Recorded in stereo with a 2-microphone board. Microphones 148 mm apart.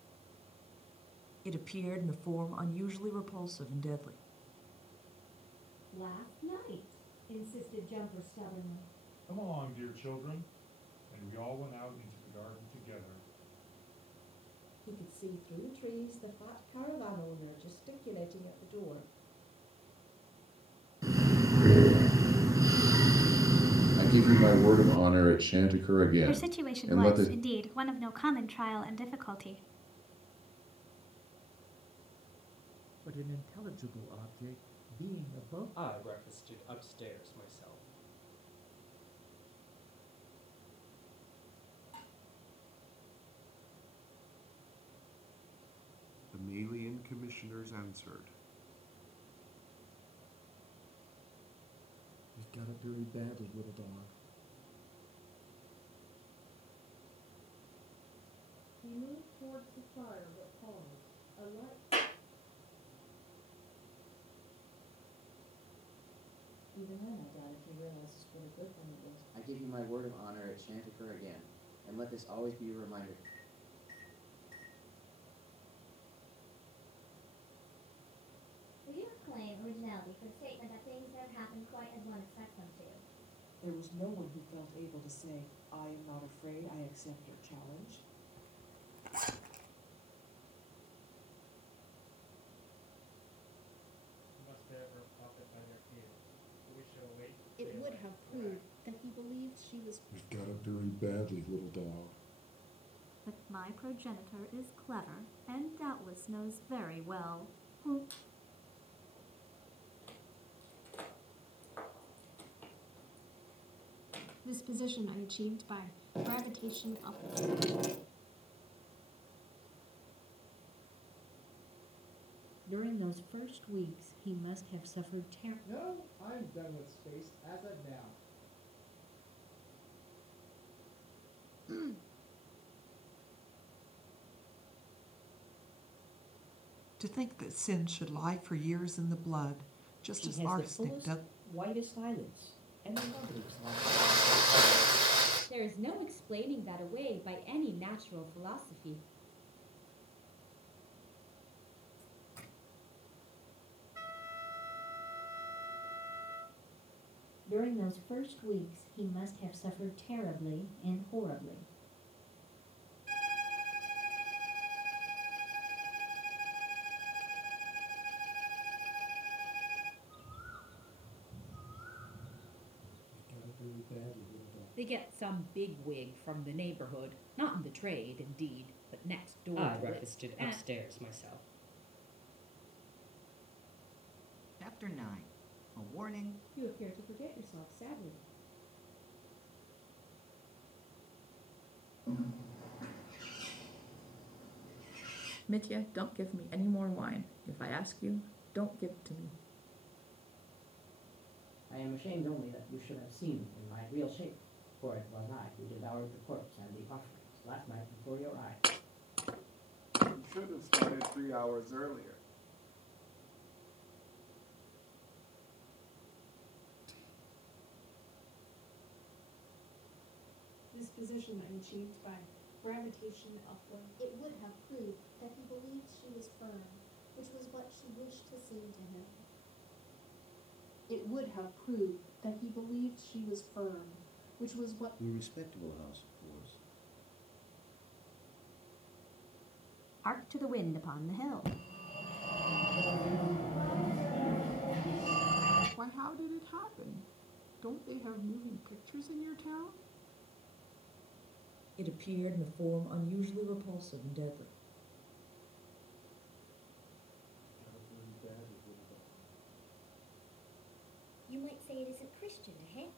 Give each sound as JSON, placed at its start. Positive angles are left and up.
{"t": 1.4, "sound": "a woman speaking", "side_deg": 5, "distance_m": 1.6}
{"t": 5.9, "sound": "a woman speaking", "side_deg": 65, "distance_m": 4.5}
{"t": 9.3, "sound": "a man speaking", "side_deg": 40, "distance_m": 10.0}
{"t": 14.9, "sound": "a woman speaking", "side_deg": 45, "distance_m": 2.5}
{"t": 21.0, "sound": "breathing", "side_deg": -25, "distance_m": 1.3}
{"t": 24.0, "sound": "a man speaking", "side_deg": -30, "distance_m": 3.5}
{"t": 26.3, "sound": "a woman speaking", "side_deg": 0, "distance_m": 1.4}
{"t": 33.0, "sound": "a man speaking", "side_deg": -25, "distance_m": 2.0}
{"t": 35.8, "sound": "a man speaking", "side_deg": 35, "distance_m": 4.5}
{"t": 41.9, "sound": "dishes clattering", "side_deg": 40, "distance_m": 10.0}
{"t": 46.3, "sound": "a man speaking", "side_deg": -20, "distance_m": 1.3}
{"t": 52.4, "sound": "a man speaking", "side_deg": -40, "distance_m": 1.7}
{"t": 58.8, "sound": "a woman speaking", "side_deg": 30, "distance_m": 3.0}
{"t": 61.9, "sound": "a clap", "side_deg": 45, "distance_m": 9.5}
{"t": 66.7, "sound": "a woman speaking", "side_deg": 75, "distance_m": 6.5}
{"t": 69.3, "sound": "a man speaking", "side_deg": -25, "distance_m": 6.5}
{"t": 73.2, "sound": "a microwave", "side_deg": 65, "distance_m": 8.5}
{"t": 78.9, "sound": "a woman speaking", "side_deg": 65, "distance_m": 5.5}
{"t": 83.6, "sound": "a woman speaking", "side_deg": 50, "distance_m": 8.5}
{"t": 88.4, "sound": "a zipper", "side_deg": -65, "distance_m": 1.7}
{"t": 94.4, "sound": "a man speaking", "side_deg": 80, "distance_m": 8.0}
{"t": 97.6, "sound": "a woman speaking", "side_deg": -60, "distance_m": 2.5}
{"t": 100.1, "sound": "a man speaking", "side_deg": 60, "distance_m": 3.0}
{"t": 103.3, "sound": "a woman speaking", "side_deg": -15, "distance_m": 1.6}
{"t": 108.1, "sound": "a squeak", "side_deg": 10, "distance_m": 3.0}
{"t": 114.5, "sound": "a woman speaking", "side_deg": -35, "distance_m": 1.5}
{"t": 116.2, "sound": "dripping", "side_deg": 0, "distance_m": 7.0}
{"t": 122.7, "sound": "a woman speaking", "side_deg": -45, "distance_m": 2.5}
{"t": 125.7, "sound": "a woman speaking", "side_deg": 25, "distance_m": 4.0}
{"t": 131.7, "sound": "throat clearing", "side_deg": -25, "distance_m": 0.9}
{"t": 137.0, "sound": "a woman speaking", "side_deg": -5, "distance_m": 1.1}
{"t": 140.2, "sound": "a man speaking", "side_deg": -10, "distance_m": 4.0}
{"t": 143.0, "sound": "crumpling", "side_deg": -35, "distance_m": 6.0}
{"t": 145.5, "sound": "a woman speaking", "side_deg": -45, "distance_m": 3.5}
{"t": 152.0, "sound": "a doorbell", "side_deg": 20, "distance_m": 6.5}
{"t": 153.9, "sound": "a trumpet", "side_deg": -20, "distance_m": 1.5}
{"t": 157.5, "sound": "a woman speaking", "side_deg": 45, "distance_m": 4.5}
{"t": 163.1, "sound": "a violin", "side_deg": -65, "distance_m": 1.5}
{"t": 170.0, "sound": "a bird", "side_deg": -5, "distance_m": 2.5}
{"t": 173.1, "sound": "a man speaking", "side_deg": 65, "distance_m": 4.5}
{"t": 174.8, "sound": "a woman speaking", "side_deg": -55, "distance_m": 2.5}
{"t": 179.6, "sound": "a man speaking", "side_deg": -60, "distance_m": 3.0}
{"t": 184.6, "sound": "a man speaking", "side_deg": 0, "distance_m": 1.4}
{"t": 186.6, "sound": "a woman speaking", "side_deg": 50, "distance_m": 2.0}
{"t": 192.1, "sound": "a bird", "side_deg": 30, "distance_m": 8.5}
{"t": 195.5, "sound": "a woman speaking", "side_deg": 10, "distance_m": 2.0}
{"t": 201.7, "sound": "a man speaking", "side_deg": 40, "distance_m": 6.0}
{"t": 208.6, "sound": "chopping", "side_deg": -40, "distance_m": 1.8}
{"t": 210.2, "sound": "a man speaking", "side_deg": -20, "distance_m": 8.0}
{"t": 216.9, "sound": "whispering", "side_deg": -25, "distance_m": 1.8}
{"t": 220.7, "sound": "a woman speaking", "side_deg": 45, "distance_m": 9.5}
{"t": 224.0, "sound": "a woman speaking", "side_deg": 55, "distance_m": 6.5}
{"t": 230.9, "sound": "a woman speaking", "side_deg": 30, "distance_m": 8.5}
{"t": 235.0, "sound": "a man speaking", "side_deg": 55, "distance_m": 2.5}
{"t": 240.0, "sound": "a woman speaking", "side_deg": 25, "distance_m": 1.4}
{"t": 241.4, "sound": "a phone ringing", "side_deg": 40, "distance_m": 10.0}
{"t": 245.8, "sound": "a woman speaking", "side_deg": -30, "distance_m": 1.1}
{"t": 251.8, "sound": "a woman speaking", "side_deg": -45, "distance_m": 2.5}
{"t": 257.4, "sound": "a man speaking", "side_deg": 40, "distance_m": 7.0}
{"t": 261.3, "sound": "a woman speaking", "side_deg": 50, "distance_m": 2.5}